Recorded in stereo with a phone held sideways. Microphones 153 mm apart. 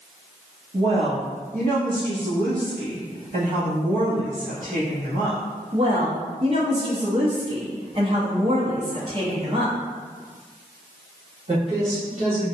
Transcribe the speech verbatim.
Well, you know Mister Zalewski and how the Morleys have taken him up. Well, you know Mister Zalewski and how the Morleys have taken him up. But this doesn't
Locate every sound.
0.7 s a woman speaking: 60° right (ahead or behind), 1.2 m
5.7 s a woman speaking: 35° right (ahead or behind), 0.8 m
11.5 s a woman speaking: 40° right (ahead or behind), 0.9 m